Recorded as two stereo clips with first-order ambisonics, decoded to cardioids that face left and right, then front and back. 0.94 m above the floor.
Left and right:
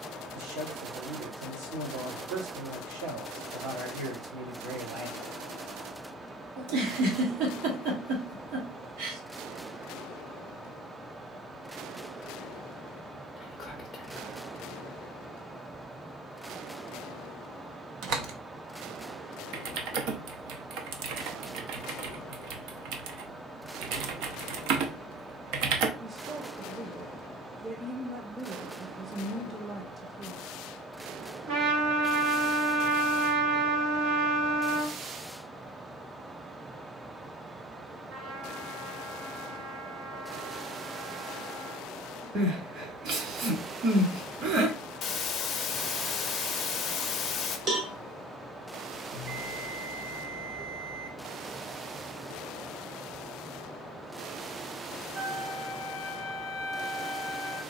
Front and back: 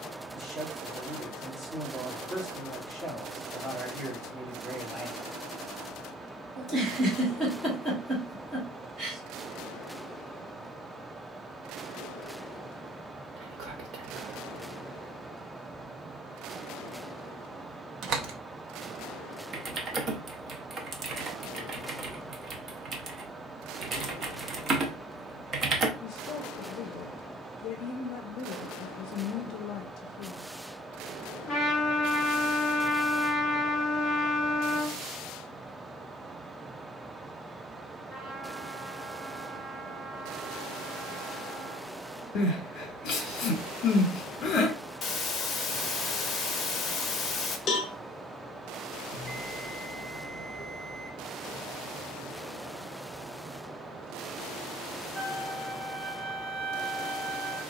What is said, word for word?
shells are weird. It's some of the first one like shells. The one right here is really gray and light.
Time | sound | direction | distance
0.3 | a man speaking | 105° right | 1.9 m
6.6 | a giggle | 105° right | 1.4 m
13.4 | whispering | 175° left | 0.9 m
18.0 | a door slam | 130° right | 0.7 m
19.5 | typing on a keyboard | 115° right | 0.7 m
26.0 | a woman speaking | 25° right | 0.5 m
31.5 | a trumpet | 65° right | 2 m
38.1 | a trumpet | 90° right | 2.5 m
42.4 | crying | 45° right | 1.1 m
45.0 | a hiss | 50° left | 0.7 m
47.7 | a cowbell | 40° right | 0.8 m
49.1 | a bell | 115° right | 1.1 m
55.1 | a flute | 55° right | 1.3 m